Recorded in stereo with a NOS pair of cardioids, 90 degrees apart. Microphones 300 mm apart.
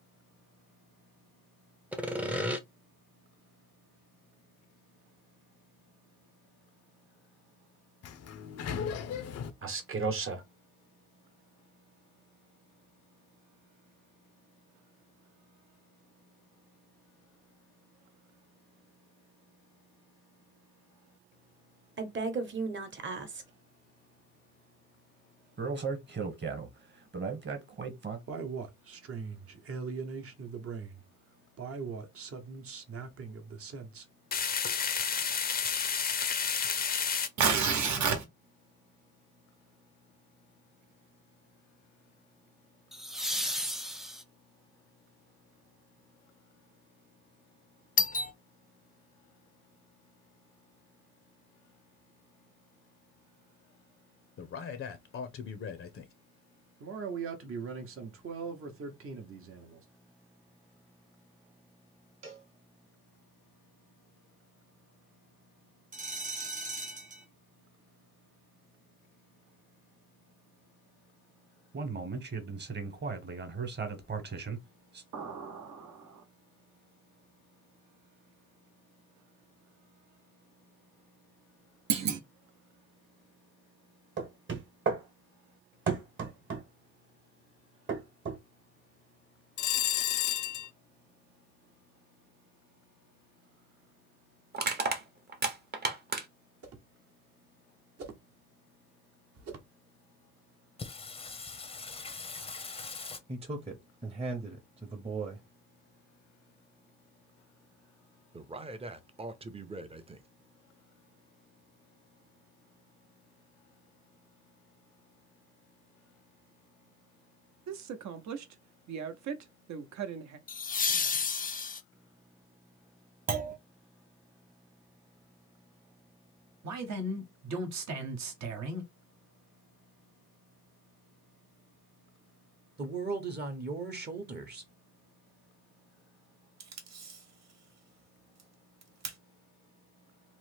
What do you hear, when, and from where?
1.9 s sawing: 5° right, 0.6 m
8.0 s a sliding door: 55° left, 0.6 m
9.6 s a man speaking: 45° right, 0.9 m
22.0 s a woman speaking: 40° right, 1.0 m
25.6 s a man speaking: 40° right, 1.2 m
28.3 s a man speaking: 50° right, 0.9 m
34.3 s frying: 30° left, 0.5 m
37.4 s tearing paper: 70° right, 0.9 m
42.9 s laughter: straight ahead, 0.7 m
48.0 s a doorbell: 30° left, 0.5 m
54.4 s a man speaking: 45° left, 0.6 m
56.8 s a man speaking: 50° right, 0.8 m
62.2 s a cowbell: 40° right, 1.2 m
65.9 s a bell: 25° right, 1.0 m
71.7 s a man speaking: 35° right, 1.1 m
75.1 s an explosion: 70° right, 0.9 m
81.9 s a clunk: 65° right, 0.6 m
84.2 s knocking: 40° right, 1.1 m
89.6 s a bell: 70° left, 0.5 m
94.5 s crushing: 35° right, 0.8 m
96.6 s a whoosh: 50° right, 0.9 m
100.8 s singing: 20° left, 0.6 m
103.3 s a man speaking: 20° right, 0.8 m
108.3 s a man speaking: 20° right, 0.6 m
117.7 s a woman speaking: 65° right, 0.8 m
120.5 s laughter: 30° left, 0.7 m
123.3 s a clunk: 30° right, 0.5 m
126.6 s a man speaking: 70° right, 1.1 m
132.8 s a man speaking: 35° right, 0.8 m
136.6 s tape being pulled: 60° right, 1.1 m